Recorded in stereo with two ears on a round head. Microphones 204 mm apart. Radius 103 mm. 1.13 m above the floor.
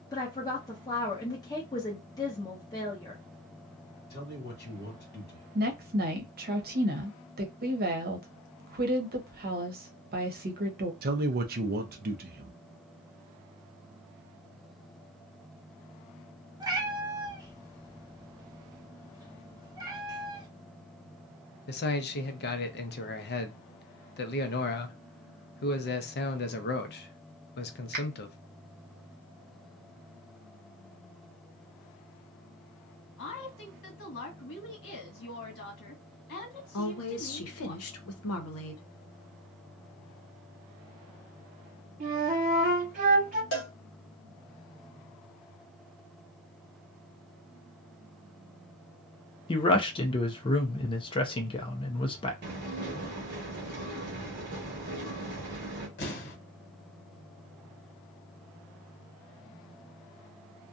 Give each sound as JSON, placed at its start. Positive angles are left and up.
{"t": 0.1, "sound": "a woman speaking", "side_deg": 15, "distance_m": 0.7}
{"t": 4.1, "sound": "a man speaking", "side_deg": 50, "distance_m": 1.3}
{"t": 5.5, "sound": "a woman speaking", "side_deg": -45, "distance_m": 0.9}
{"t": 11.0, "sound": "a man speaking", "side_deg": -40, "distance_m": 0.5}
{"t": 16.6, "sound": "a cat meowing", "side_deg": -20, "distance_m": 0.6}
{"t": 21.7, "sound": "a man speaking", "side_deg": 45, "distance_m": 0.7}
{"t": 27.9, "sound": "a finger snap", "side_deg": -45, "distance_m": 1.0}
{"t": 33.2, "sound": "a woman speaking", "side_deg": 60, "distance_m": 1.4}
{"t": 36.7, "sound": "a woman speaking", "side_deg": 70, "distance_m": 0.8}
{"t": 42.0, "sound": "a flute", "side_deg": -35, "distance_m": 1.1}
{"t": 43.5, "sound": "a cowbell", "side_deg": 55, "distance_m": 0.8}
{"t": 49.5, "sound": "a man speaking", "side_deg": 20, "distance_m": 0.5}
{"t": 52.4, "sound": "dishes clattering", "side_deg": -45, "distance_m": 1.1}
{"t": 56.0, "sound": "an explosion", "side_deg": 50, "distance_m": 1.1}